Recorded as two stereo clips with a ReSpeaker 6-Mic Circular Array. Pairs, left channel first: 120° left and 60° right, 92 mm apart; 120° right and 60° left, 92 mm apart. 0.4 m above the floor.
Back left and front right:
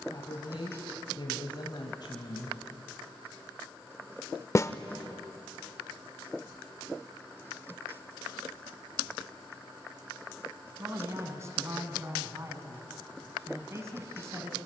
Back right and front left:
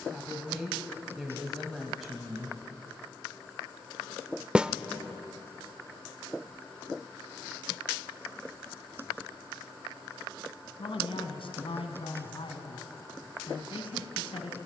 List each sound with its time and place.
0.1 s a woman speaking: 150° left, 2.5 m
4.5 s a snare drum: 130° left, 0.7 m
10.8 s a man speaking: 120° right, 3.5 m